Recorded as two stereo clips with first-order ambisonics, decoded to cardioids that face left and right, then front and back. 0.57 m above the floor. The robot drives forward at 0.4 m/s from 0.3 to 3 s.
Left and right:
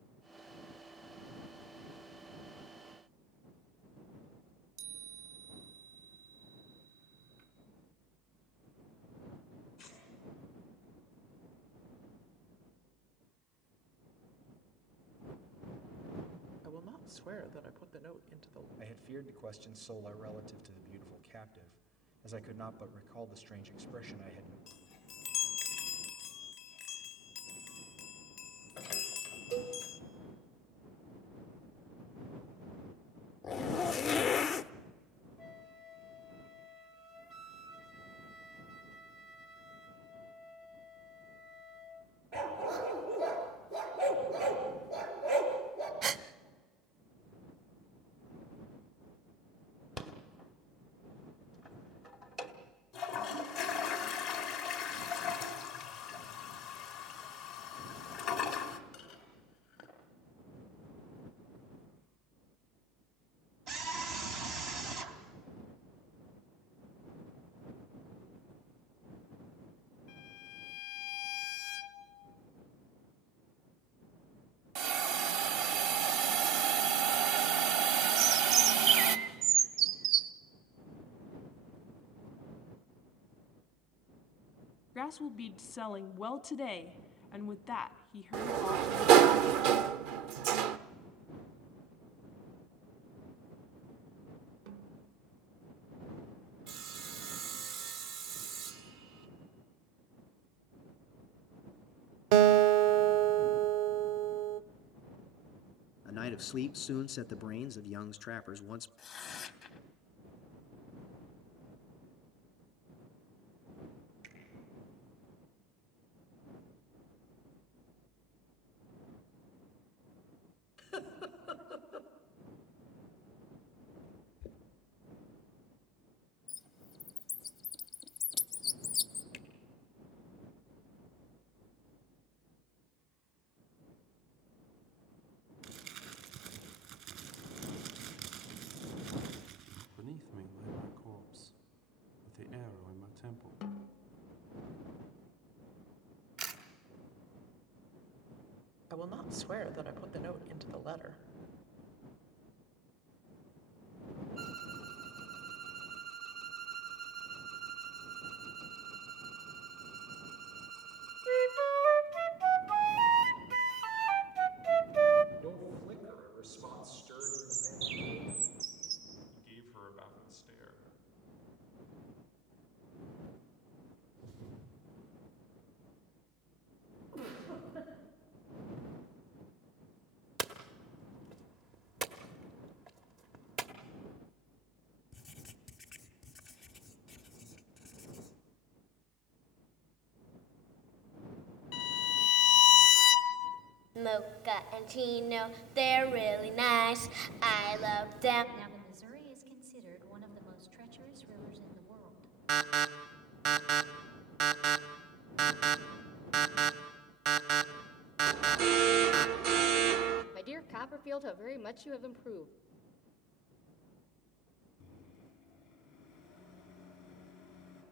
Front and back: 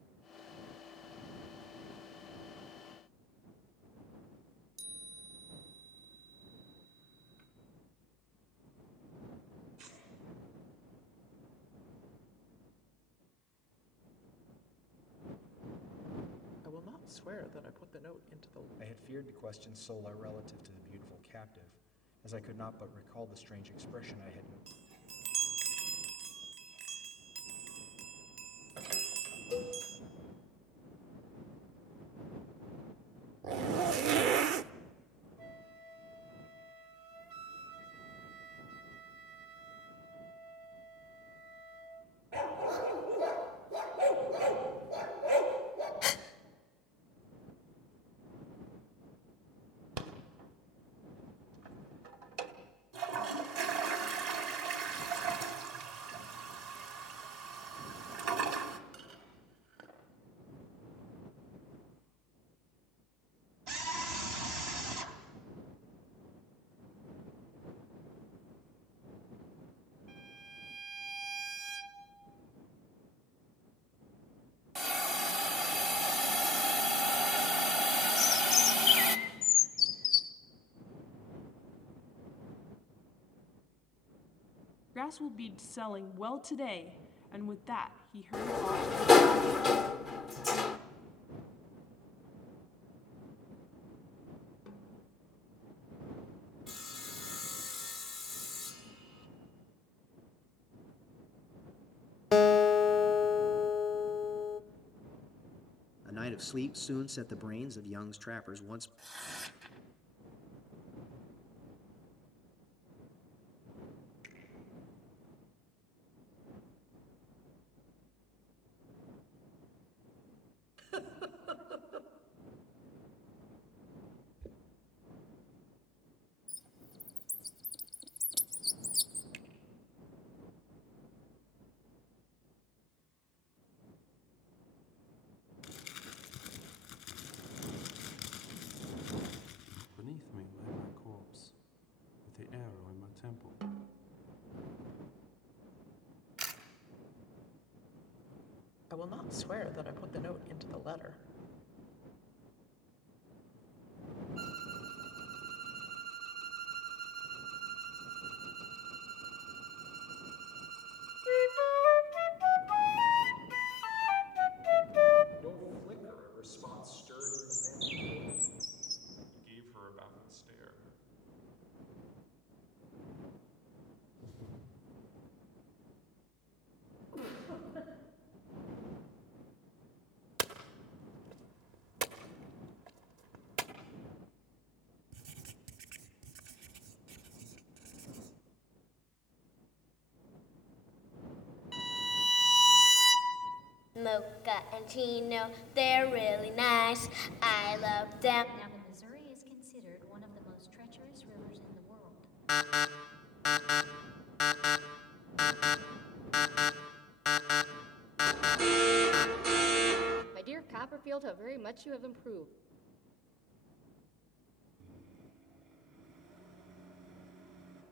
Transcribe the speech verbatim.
I will not swear that I put the note into the... I had feared to question Sola relative to the beautiful captive, as I could not but recall the strange expression I had... Grass will be selling well today, and with that, he hurried off. A night of sleep soon set the brains of Young's trappers once... Temple. I will not swear that I put the note into the letter. No flicker of response stirred in the man. He gave her a baffled stare. Mocha and Chino, they're really nice. I love them. Now, the Missouri is considered one of the most treacherous rivers in the world. My dear Copperfield, how very much you have improved.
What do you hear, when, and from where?
4.8 s a chime: 110° right, 2.5 m
9.8 s tearing paper: 165° left, 7 m
16.6 s a woman speaking: 85° right, 0.7 m
18.8 s a man speaking: 90° right, 1.3 m
24.7 s a chime: 150° left, 1.8 m
29.5 s a cowbell: 90° right, 3.5 m
33.4 s a zipper: 155° left, 0.6 m
35.4 s a flute: 170° right, 1.5 m
42.3 s a dog barking: 145° right, 4 m
46.0 s a gasp: 40° right, 0.7 m
50.0 s a rattle: 165° right, 2 m
52.9 s a toilet flushing: 155° left, 2.5 m
58.9 s dishes clattering: 150° left, 5 m
63.7 s a scream: 140° right, 3.5 m
70.1 s a violin: 120° left, 1.2 m
74.8 s a hiss: 110° right, 1.5 m
78.2 s a bird: 60° right, 0.9 m
85.0 s a woman speaking: 60° left, 0.7 m
88.3 s a sliding door: 90° right, 0.8 m
94.7 s a snare drum: 80° right, 1.9 m
96.7 s sawing: 100° right, 2.5 m
102.3 s a guitar: 75° right, 0.5 m
106.0 s a man speaking: 85° left, 0.8 m
109.0 s tearing paper: 115° left, 0.9 m
114.2 s a finger snap: 115° right, 8 m
120.8 s laughter: 175° left, 2.5 m
124.4 s knocking: 115° left, 1.6 m
126.5 s a bird: 85° left, 0.6 m
129.3 s a finger snap: 150° left, 1.1 m
135.6 s crumpling: 50° right, 2 m
140.0 s a man speaking: 55° right, 1.5 m
143.6 s a snare drum: 145° left, 1.6 m
146.4 s a camera shutter: 135° right, 1.6 m
148.9 s a woman speaking: 70° right, 1.4 m
154.4 s a violin: 145° right, 1.1 m
161.3 s a flute: 45° right, 0.6 m
165.3 s a man speaking: 95° right, 7 m
167.2 s a bird: 110° right, 3.5 m
169.3 s a man speaking: 165° left, 4 m
174.2 s a thud: 120° right, 8.5 m
177.1 s a giggle: 135° right, 9.5 m
180.4 s hammering: 150° right, 1.3 m
185.1 s writing: 175° left, 1.0 m
191.7 s a violin: 100° left, 0.8 m
193.9 s singing: 60° right, 1.0 m
198.5 s a woman speaking: 90° right, 4.5 m
202.5 s an alarm: 70° right, 1.6 m
208.3 s an alarm: 120° right, 1.0 m
210.3 s a woman speaking: 155° left, 0.8 m
214.8 s a microwave: 140° left, 9 m